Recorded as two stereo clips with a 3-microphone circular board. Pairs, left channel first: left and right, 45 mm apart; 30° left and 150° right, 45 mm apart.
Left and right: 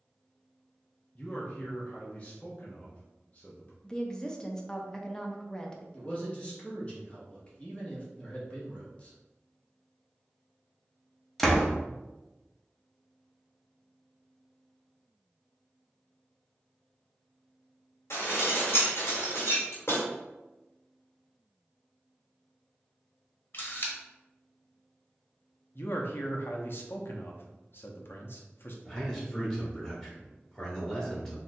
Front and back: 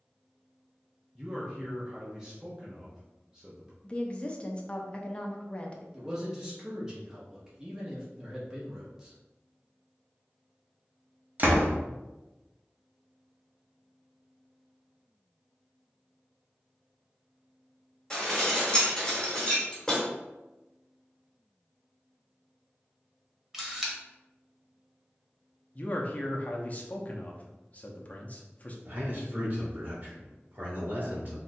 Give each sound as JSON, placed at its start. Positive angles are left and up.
{"t": 1.1, "sound": "a man speaking", "azimuth_deg": 140, "distance_m": 0.8}
{"t": 3.8, "sound": "a woman speaking", "azimuth_deg": 35, "distance_m": 0.6}
{"t": 5.9, "sound": "a man speaking", "azimuth_deg": 140, "distance_m": 1.3}
{"t": 11.4, "sound": "a door slam", "azimuth_deg": 175, "distance_m": 0.8}
{"t": 18.1, "sound": "dishes clattering", "azimuth_deg": 110, "distance_m": 1.3}
{"t": 23.5, "sound": "a camera shutter", "azimuth_deg": 130, "distance_m": 1.1}
{"t": 25.8, "sound": "a man speaking", "azimuth_deg": 80, "distance_m": 0.7}
{"t": 28.9, "sound": "a man speaking", "azimuth_deg": 165, "distance_m": 1.7}